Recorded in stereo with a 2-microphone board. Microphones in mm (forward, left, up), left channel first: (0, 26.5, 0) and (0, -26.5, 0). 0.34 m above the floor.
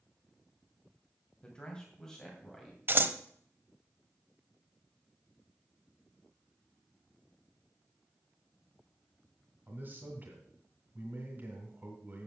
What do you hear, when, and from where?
1.4 s a man speaking: 20° left (ahead or behind), 2 m; by 2.8 s centre (ahead or behind), 2.5 m
2.9 s scissors: 40° right (ahead or behind), 0.7 m
9.7 s a man speaking: 35° right (ahead or behind), 1.7 m